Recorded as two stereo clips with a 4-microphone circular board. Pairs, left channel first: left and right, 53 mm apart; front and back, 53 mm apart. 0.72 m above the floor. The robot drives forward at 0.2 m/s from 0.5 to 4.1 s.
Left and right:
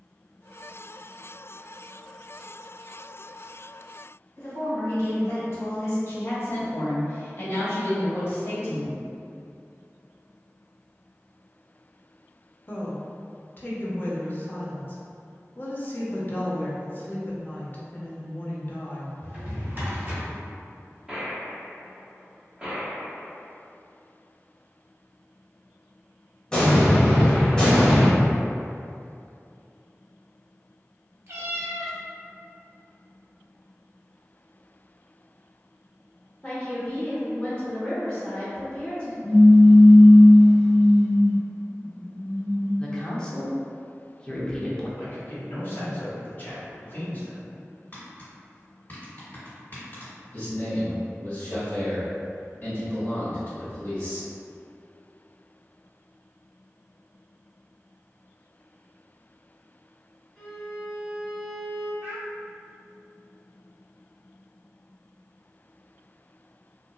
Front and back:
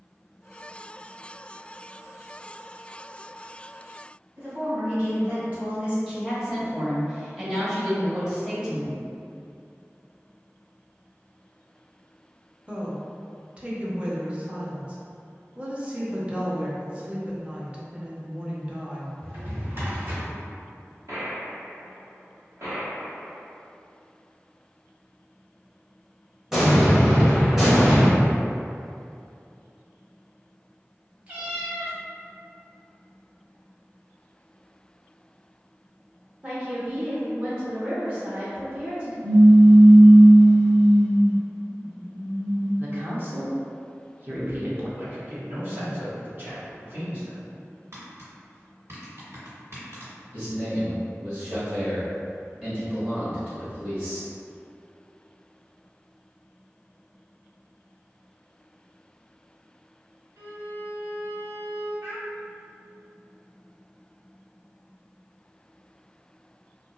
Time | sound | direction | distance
4.4 | a woman speaking | 120° left | 1.4 m
6.1 | a woman speaking | 105° left | 1.0 m
12.7 | a woman speaking | 125° left | 0.6 m
19.2 | a drawer | 140° right | 1.2 m
21.1 | a gunshot | 165° right | 0.8 m
26.5 | an explosion | 120° left | 0.9 m
31.3 | a cat meowing | 120° right | 0.6 m
36.4 | a woman speaking | 135° left | 0.7 m
39.2 | a pop | straight behind | 1.6 m
42.8 | a man speaking | 155° left | 0.6 m
45.0 | a man speaking | 135° left | 1.2 m
47.9 | tapping | 145° left | 1.9 m
50.3 | a man speaking | 120° left | 1.7 m
60.4 | a violin | 165° left | 1.7 m
62.0 | a child speaking | 145° right | 1.4 m